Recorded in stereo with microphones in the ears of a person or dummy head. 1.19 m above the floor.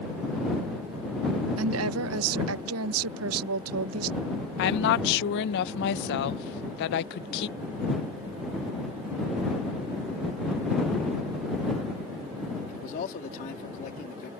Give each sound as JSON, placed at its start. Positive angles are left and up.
{"t": 1.6, "sound": "a woman speaking", "side_deg": -75}
{"t": 4.6, "sound": "a woman speaking", "side_deg": 60}
{"t": 12.7, "sound": "a man speaking", "side_deg": 45}